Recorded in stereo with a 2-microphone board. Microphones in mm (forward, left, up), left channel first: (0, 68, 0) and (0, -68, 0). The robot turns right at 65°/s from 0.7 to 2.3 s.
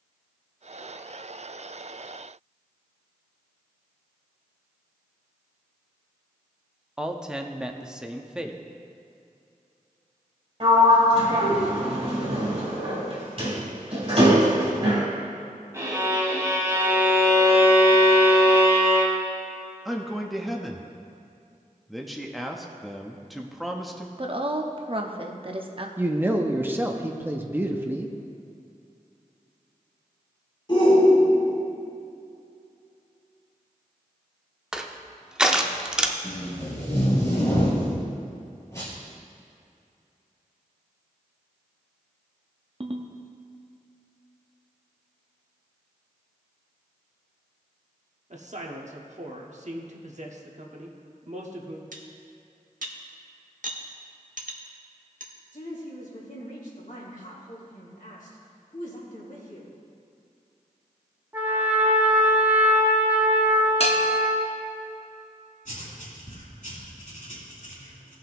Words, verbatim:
All ten met the same fate. I'm going to heaven. Then she asked them to promise to. But all profit that is out. You know yourself he plays beautifully. A silence of horror seemed to possess the company, most of whom. Soon as he was within reach, the lion caught hold of him and asked, "Who is up there with you?"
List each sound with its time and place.
7.0 s a man speaking: 5° right (ahead or behind), 0.6 m
10.6 s a sliding door: 40° right (ahead or behind), 3 m
15.7 s a violin: 20° right (ahead or behind), 1.5 m
19.9 s a man speaking: centre (ahead or behind), 0.6 m
24.2 s a woman speaking: 40° right (ahead or behind), 0.8 m
26.0 s a man speaking: 15° right (ahead or behind), 0.7 m
30.7 s a shout: 35° left (ahead or behind), 2 m
34.7 s crushing: 5° right (ahead or behind), 0.6 m
36.2 s tape being pulled: 20° left (ahead or behind), 3 m
42.8 s a ringtone: 40° right (ahead or behind), 0.7 m
48.3 s a man speaking: 55° right (ahead or behind), 1.1 m
51.9 s cutlery clinking: 70° right (ahead or behind), 0.9 m
55.5 s a woman speaking: 70° left (ahead or behind), 2.5 m
61.3 s a trumpet: 15° right (ahead or behind), 1.4 m
63.8 s a bell: 45° left (ahead or behind), 0.8 m
65.7 s writing: 65° left (ahead or behind), 3 m